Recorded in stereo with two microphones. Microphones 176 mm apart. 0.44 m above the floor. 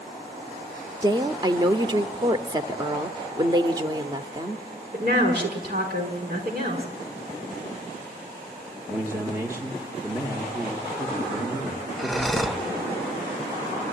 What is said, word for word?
Dale, I know you drink port, said the Earl, when Lady Julian left them. But now she could talk of nothing else. On examination, the man who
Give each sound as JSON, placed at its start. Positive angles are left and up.
{"t": 1.0, "sound": "a woman speaking", "side_deg": -25, "distance_m": 1.0}
{"t": 4.9, "sound": "a woman speaking", "side_deg": -60, "distance_m": 5.0}
{"t": 8.9, "sound": "a man speaking", "side_deg": -15, "distance_m": 1.4}
{"t": 12.0, "sound": "breathing", "side_deg": 0, "distance_m": 0.6}